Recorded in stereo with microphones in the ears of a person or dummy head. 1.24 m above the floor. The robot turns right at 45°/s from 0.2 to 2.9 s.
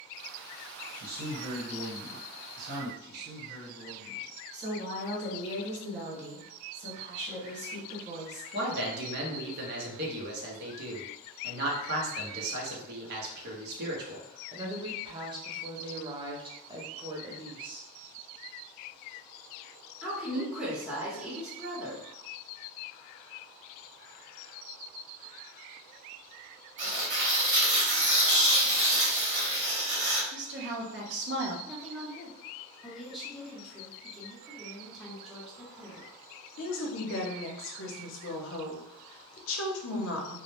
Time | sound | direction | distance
0.9 | a man speaking | 145° right | 1.3 m
3.0 | a man speaking | 50° right (ahead or behind) | 1.3 m
4.5 | a woman speaking | 55° right (ahead or behind) | 1.3 m
8.5 | a man speaking | 50° right (ahead or behind) | 0.6 m
14.5 | a woman speaking | 25° right (ahead or behind) | 0.6 m
20.0 | a woman speaking | 5° right (ahead or behind) | 0.9 m
26.8 | tearing paper | 35° right (ahead or behind) | 0.9 m
30.3 | a woman speaking | 65° right (ahead or behind) | 0.8 m
31.7 | a woman speaking | centre (ahead or behind) | 0.8 m
36.6 | a woman speaking | 70° left (ahead or behind) | 0.7 m